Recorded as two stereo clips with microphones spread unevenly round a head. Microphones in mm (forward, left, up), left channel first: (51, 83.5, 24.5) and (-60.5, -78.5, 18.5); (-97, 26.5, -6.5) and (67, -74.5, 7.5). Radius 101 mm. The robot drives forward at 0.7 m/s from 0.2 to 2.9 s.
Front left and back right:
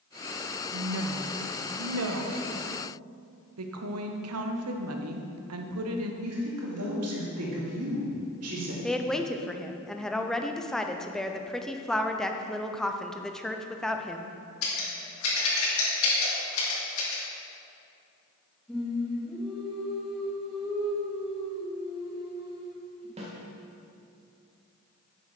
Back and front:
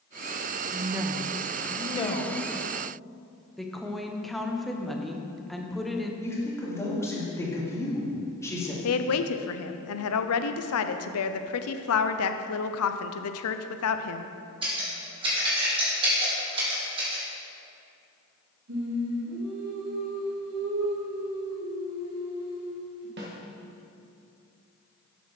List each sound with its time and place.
0.7 s a woman speaking: 95° right, 0.7 m; by 2.5 s 155° right, 1.5 m
3.6 s a woman speaking: 120° right, 1.0 m
6.2 s a woman speaking: 135° right, 2.5 m
8.8 s a woman speaking: 145° left, 0.6 m
14.6 s scissors: 35° left, 2 m
18.7 s singing: 30° right, 2 m
23.2 s a snare drum: 65° right, 1.8 m